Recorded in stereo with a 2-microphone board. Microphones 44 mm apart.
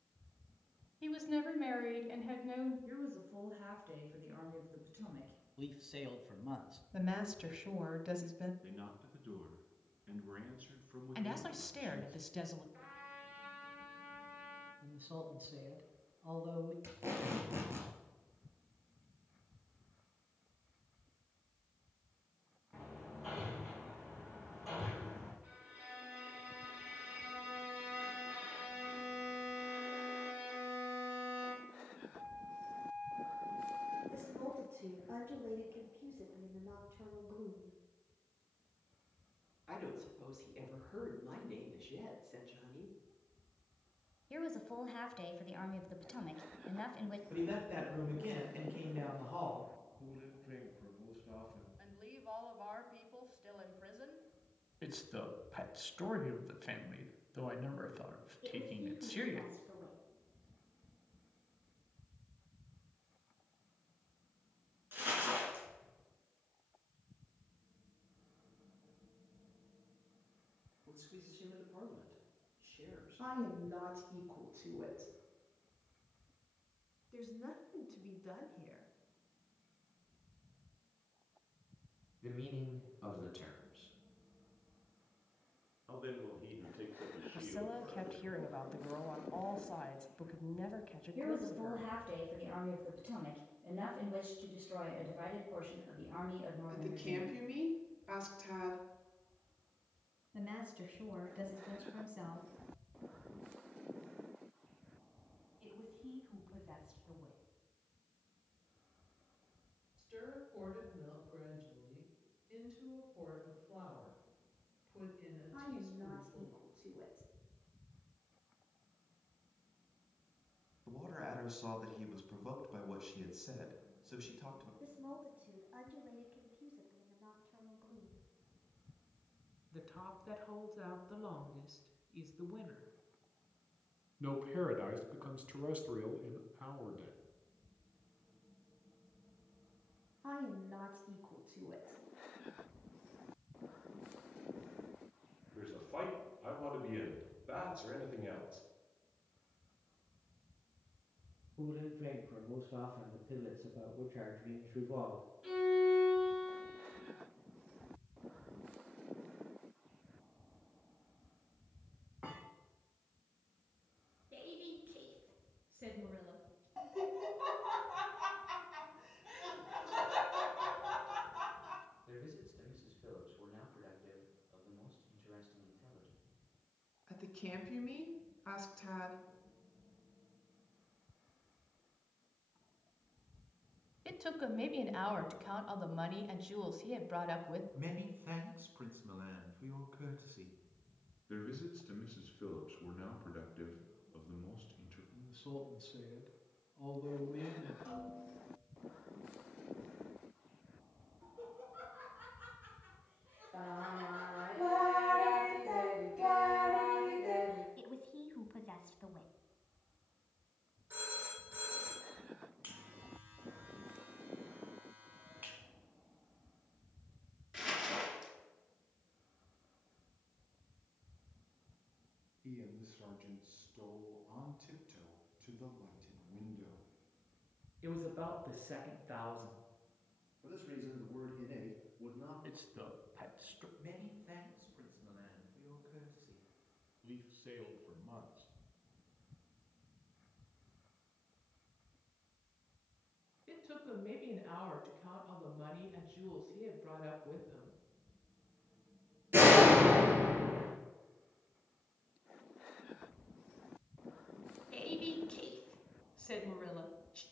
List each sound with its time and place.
1.0 s a woman speaking: centre (ahead or behind), 1.5 m; by 2.8 s 5° right (ahead or behind), 1.5 m
2.9 s a woman speaking: 60° right (ahead or behind), 2.5 m
5.6 s a man speaking: 10° right (ahead or behind), 1.2 m
6.9 s a woman speaking: 20° right (ahead or behind), 1.0 m
8.6 s a man speaking: 35° right (ahead or behind), 2.5 m
11.2 s a woman speaking: 5° left (ahead or behind), 1.1 m
12.7 s a trumpet: 30° right (ahead or behind), 3.5 m
14.8 s a man speaking: 45° right (ahead or behind), 1.9 m
16.8 s tape being pulled: 75° right (ahead or behind), 3 m
22.7 s hammering: 5° right (ahead or behind), 3.5 m
25.4 s a violin: 45° right (ahead or behind), 5 m
32.2 s a flute: 30° right (ahead or behind), 3 m
34.1 s a woman speaking: 65° right (ahead or behind), 5 m
39.7 s a woman speaking: 10° right (ahead or behind), 4.5 m
44.3 s a woman speaking: 15° left (ahead or behind), 1.1 m
47.3 s a man speaking: 40° right (ahead or behind), 4.5 m
50.0 s a man speaking: 10° right (ahead or behind), 3.5 m
51.8 s a woman speaking: 20° right (ahead or behind), 1.3 m
54.8 s a man speaking: centre (ahead or behind), 1.1 m
58.4 s a woman speaking: 50° right (ahead or behind), 3.5 m
64.9 s crumpling: 50° right (ahead or behind), 3.5 m
70.9 s a man speaking: 75° right (ahead or behind), 5 m
73.2 s a woman speaking: 65° right (ahead or behind), 4.5 m
77.1 s a woman speaking: 5° left (ahead or behind), 2 m
82.2 s a man speaking: centre (ahead or behind), 2 m
85.9 s a man speaking: 55° right (ahead or behind), 3 m
87.3 s a woman speaking: 20° left (ahead or behind), 1.0 m
91.2 s a woman speaking: 45° right (ahead or behind), 4 m
96.7 s a woman speaking: 20° right (ahead or behind), 3.5 m
100.3 s a woman speaking: 30° right (ahead or behind), 1.5 m
105.6 s a woman speaking: 20° right (ahead or behind), 5.5 m
110.0 s a woman speaking: 20° right (ahead or behind), 4 m
115.5 s a woman speaking: 25° right (ahead or behind), 3.5 m
120.9 s a man speaking: 10° right (ahead or behind), 1.6 m
124.8 s a woman speaking: 35° right (ahead or behind), 1.6 m
129.7 s a woman speaking: 5° right (ahead or behind), 1.9 m
134.2 s a man speaking: 30° right (ahead or behind), 1.7 m
140.2 s a woman speaking: 35° right (ahead or behind), 1.5 m
145.6 s a man speaking: 30° right (ahead or behind), 4 m
151.6 s a man speaking: 75° right (ahead or behind), 5 m
155.4 s a violin: 20° right (ahead or behind), 3 m
162.2 s a thud: 25° right (ahead or behind), 5 m
164.3 s a woman speaking: 50° right (ahead or behind), 4 m
166.8 s laughter: 10° right (ahead or behind), 1.4 m
172.1 s a man speaking: 20° right (ahead or behind), 5.5 m
177.1 s a woman speaking: 15° left (ahead or behind), 2.5 m
184.1 s a woman speaking: 15° right (ahead or behind), 1.0 m
187.7 s a man speaking: 55° right (ahead or behind), 1.9 m
191.3 s a man speaking: 20° left (ahead or behind), 2.5 m
195.1 s a man speaking: 15° left (ahead or behind), 1.3 m
197.8 s a snare drum: 30° right (ahead or behind), 5.5 m
201.2 s laughter: 50° right (ahead or behind), 3.5 m
203.5 s singing: 20° right (ahead or behind), 4.5 m
207.8 s a woman speaking: 30° left (ahead or behind), 1.3 m
210.9 s a phone ringing: 45° right (ahead or behind), 4.5 m
212.6 s a buzzer: 45° right (ahead or behind), 2.5 m
217.5 s crumpling: 15° right (ahead or behind), 2.5 m
222.4 s a man speaking: 30° right (ahead or behind), 3.5 m
227.8 s a man speaking: 55° right (ahead or behind), 3 m
230.4 s a man speaking: 55° right (ahead or behind), 5 m
232.4 s a man speaking: 40° right (ahead or behind), 1.3 m
233.8 s a man speaking: 45° right (ahead or behind), 3.5 m
237.0 s a man speaking: 40° right (ahead or behind), 1.7 m
243.5 s a woman speaking: 20° right (ahead or behind), 4.5 m
249.3 s a door slam: 55° right (ahead or behind), 3 m
254.7 s a woman speaking: 25° left (ahead or behind), 1.9 m